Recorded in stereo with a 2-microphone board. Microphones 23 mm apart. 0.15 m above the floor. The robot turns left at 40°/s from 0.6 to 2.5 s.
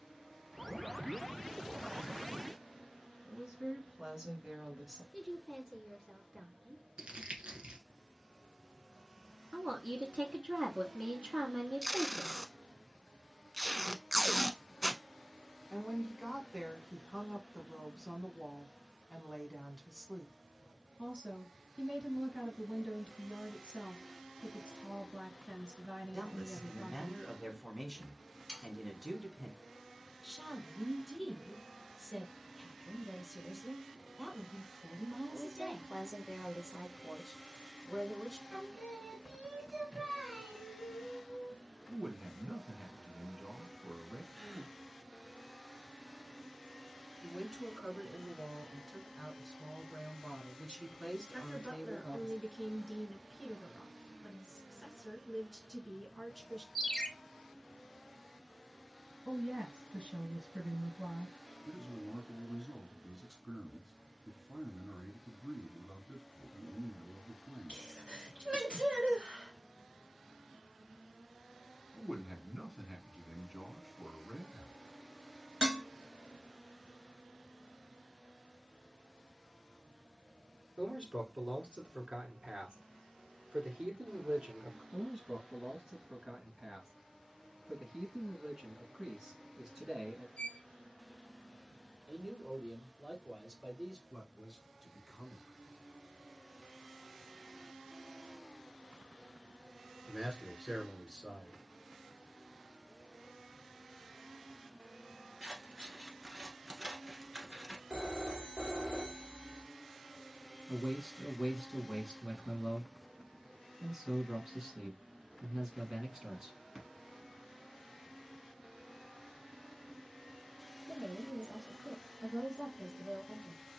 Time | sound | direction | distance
3.2 | a woman speaking | 25° right (ahead or behind) | 1.8 m
5.1 | a woman speaking | 10° right (ahead or behind) | 1.6 m
7.0 | crumpling | 50° right (ahead or behind) | 1.1 m
9.5 | a woman speaking | 45° right (ahead or behind) | 1.5 m
11.8 | tape being pulled | 10° right (ahead or behind) | 0.5 m
15.7 | a woman speaking | 5° left (ahead or behind) | 1.4 m
21.0 | a woman speaking | 40° right (ahead or behind) | 2.5 m
26.1 | a man speaking | 5° right (ahead or behind) | 1.7 m
28.5 | sawing | 10° right (ahead or behind) | 1.8 m
30.2 | a woman speaking | 5° left (ahead or behind) | 1.9 m
35.3 | a woman speaking | 5° right (ahead or behind) | 1.4 m
38.5 | singing | 15° right (ahead or behind) | 2 m
41.9 | a man speaking | 20° right (ahead or behind) | 1.2 m
44.3 | a gasp | 20° right (ahead or behind) | 1.2 m
47.2 | a woman speaking | 35° left (ahead or behind) | 1.3 m
51.3 | a woman speaking | 15° left (ahead or behind) | 1.9 m
56.8 | a ringtone | 40° left (ahead or behind) | 1.2 m
59.2 | a woman speaking | 45° right (ahead or behind) | 2 m
61.6 | a man speaking | 5° right (ahead or behind) | 1.4 m
67.7 | a sneeze | 40° right (ahead or behind) | 2 m
71.9 | a man speaking | 20° right (ahead or behind) | 1.4 m
75.6 | dishes clattering | 55° right (ahead or behind) | 1.1 m
80.8 | a man speaking | 45° right (ahead or behind) | 1.7 m
84.9 | a man speaking | 25° right (ahead or behind) | 1.9 m
90.4 | a violin | 55° left (ahead or behind) | 0.7 m
92.1 | a man speaking | 35° right (ahead or behind) | 2.0 m
94.1 | a man speaking | 10° left (ahead or behind) | 1.3 m
100.1 | a man speaking | 35° right (ahead or behind) | 2 m
105.4 | scissors | 40° right (ahead or behind) | 1.0 m
107.9 | a phone ringing | 55° right (ahead or behind) | 1.6 m
110.7 | a man speaking | 25° right (ahead or behind) | 1.6 m
116.8 | a drawer | 15° right (ahead or behind) | 0.8 m
120.9 | a woman speaking | 35° right (ahead or behind) | 1.8 m